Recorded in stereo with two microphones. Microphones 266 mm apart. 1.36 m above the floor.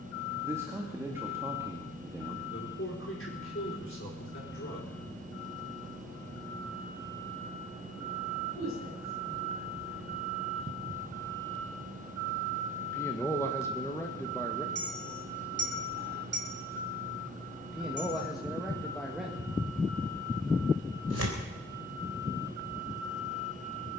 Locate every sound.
0.4 s a man speaking: 10° right (ahead or behind), 1.8 m
2.5 s a man speaking: 50° left (ahead or behind), 5 m
8.5 s a woman speaking: 55° left (ahead or behind), 7.5 m
12.8 s a man speaking: 10° left (ahead or behind), 1.4 m
14.8 s a clink: 40° right (ahead or behind), 3 m
17.6 s a man speaking: centre (ahead or behind), 1.9 m
21.1 s tearing paper: 70° right (ahead or behind), 3 m